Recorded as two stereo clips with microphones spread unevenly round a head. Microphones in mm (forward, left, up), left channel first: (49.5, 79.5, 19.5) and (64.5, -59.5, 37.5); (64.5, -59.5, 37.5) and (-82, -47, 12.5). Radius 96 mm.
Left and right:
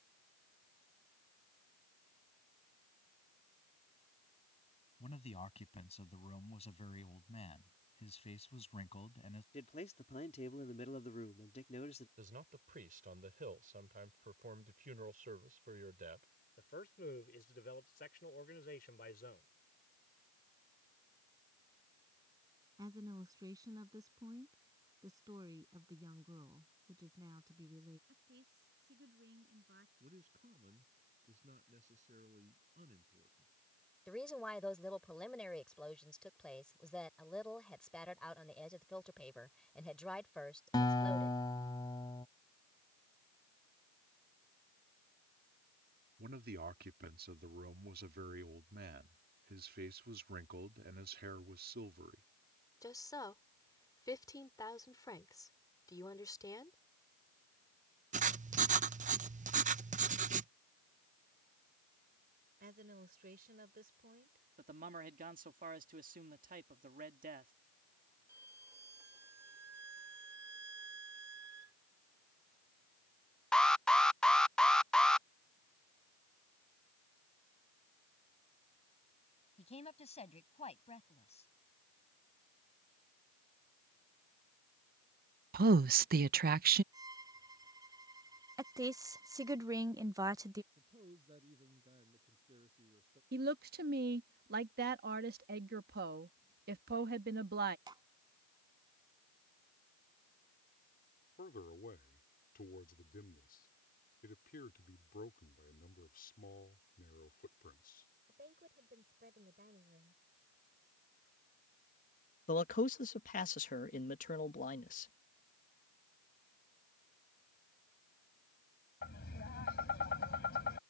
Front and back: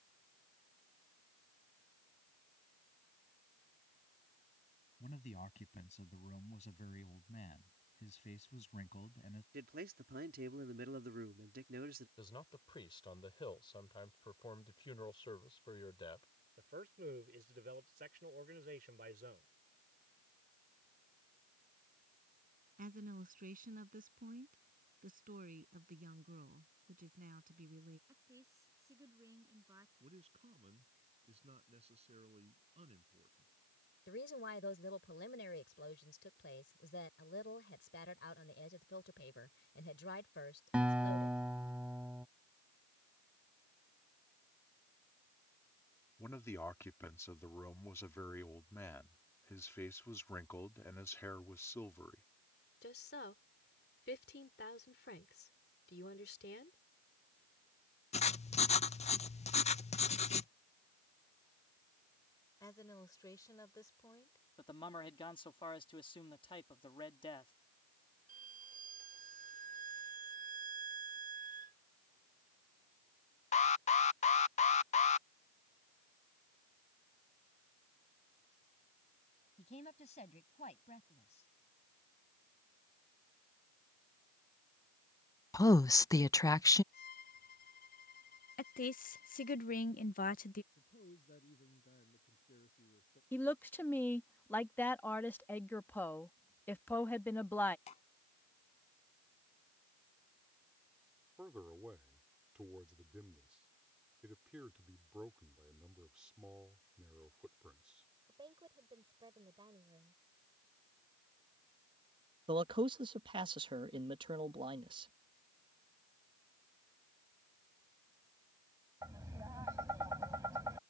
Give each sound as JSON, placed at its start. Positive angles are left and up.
{"t": 5.0, "sound": "a man speaking", "azimuth_deg": 50}
{"t": 9.5, "sound": "a man speaking", "azimuth_deg": 150}
{"t": 12.2, "sound": "a man speaking", "azimuth_deg": -60}
{"t": 16.6, "sound": "a man speaking", "azimuth_deg": 135}
{"t": 22.8, "sound": "a woman speaking", "azimuth_deg": -155}
{"t": 28.1, "sound": "a woman speaking", "azimuth_deg": -115}
{"t": 30.0, "sound": "a man speaking", "azimuth_deg": -135}
{"t": 34.1, "sound": "a woman speaking", "azimuth_deg": 10}
{"t": 40.7, "sound": "a guitar", "azimuth_deg": 75}
{"t": 46.2, "sound": "a man speaking", "azimuth_deg": -80}
{"t": 52.8, "sound": "a woman speaking", "azimuth_deg": 30}
{"t": 58.1, "sound": "writing", "azimuth_deg": -50}
{"t": 62.6, "sound": "a woman speaking", "azimuth_deg": -70}
{"t": 64.6, "sound": "a man speaking", "azimuth_deg": -65}
{"t": 68.3, "sound": "a violin", "azimuth_deg": -160}
{"t": 73.5, "sound": "an alarm", "azimuth_deg": 20}
{"t": 79.6, "sound": "a woman speaking", "azimuth_deg": 55}
{"t": 85.5, "sound": "a woman speaking", "azimuth_deg": -75}
{"t": 86.9, "sound": "a violin", "azimuth_deg": -20}
{"t": 88.6, "sound": "a woman speaking", "azimuth_deg": -15}
{"t": 90.7, "sound": "a man speaking", "azimuth_deg": -35}
{"t": 93.3, "sound": "a woman speaking", "azimuth_deg": -80}
{"t": 97.9, "sound": "dripping", "azimuth_deg": -35}
{"t": 101.4, "sound": "a man speaking", "azimuth_deg": 90}
{"t": 108.3, "sound": "a woman speaking", "azimuth_deg": -125}
{"t": 112.5, "sound": "a man speaking", "azimuth_deg": 120}
{"t": 119.0, "sound": "tapping", "azimuth_deg": 100}